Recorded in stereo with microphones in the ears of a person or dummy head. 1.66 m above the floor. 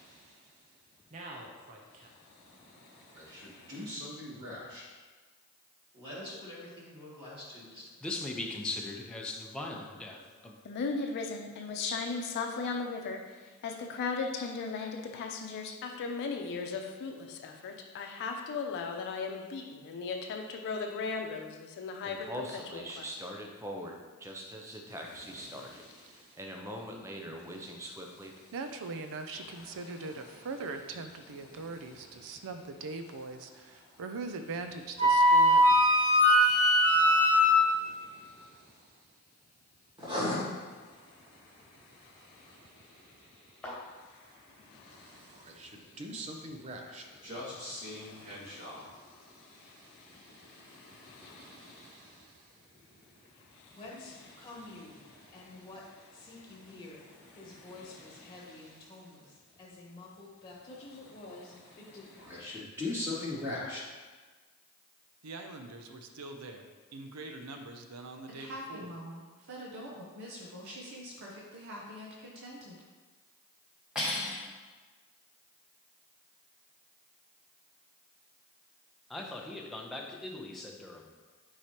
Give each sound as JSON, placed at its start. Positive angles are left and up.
{"t": 1.1, "sound": "a man speaking", "side_deg": -20, "distance_m": 0.5}
{"t": 3.1, "sound": "a man speaking", "side_deg": -65, "distance_m": 2.5}
{"t": 5.9, "sound": "a man speaking", "side_deg": -25, "distance_m": 2.5}
{"t": 8.0, "sound": "a man speaking", "side_deg": 5, "distance_m": 0.9}
{"t": 10.7, "sound": "a woman speaking", "side_deg": 55, "distance_m": 0.8}
{"t": 15.8, "sound": "a woman speaking", "side_deg": 60, "distance_m": 0.8}
{"t": 22.1, "sound": "a man speaking", "side_deg": -10, "distance_m": 0.6}
{"t": 28.5, "sound": "a woman speaking", "side_deg": -65, "distance_m": 0.6}
{"t": 35.0, "sound": "a flute", "side_deg": -35, "distance_m": 1.9}
{"t": 40.0, "sound": "writing", "side_deg": -20, "distance_m": 2.0}
{"t": 43.6, "sound": "a thud", "side_deg": 10, "distance_m": 3.0}
{"t": 45.3, "sound": "a man speaking", "side_deg": -30, "distance_m": 0.7}
{"t": 47.2, "sound": "a man speaking", "side_deg": -35, "distance_m": 2.5}
{"t": 53.8, "sound": "a woman speaking", "side_deg": 25, "distance_m": 1.7}
{"t": 60.6, "sound": "a woman speaking", "side_deg": 35, "distance_m": 1.0}
{"t": 62.2, "sound": "a man speaking", "side_deg": -20, "distance_m": 2.5}
{"t": 65.2, "sound": "a man speaking", "side_deg": -80, "distance_m": 0.7}
{"t": 68.3, "sound": "a woman speaking", "side_deg": -50, "distance_m": 0.9}
{"t": 74.0, "sound": "cutlery clinking", "side_deg": 5, "distance_m": 0.8}
{"t": 79.1, "sound": "a man speaking", "side_deg": 5, "distance_m": 0.8}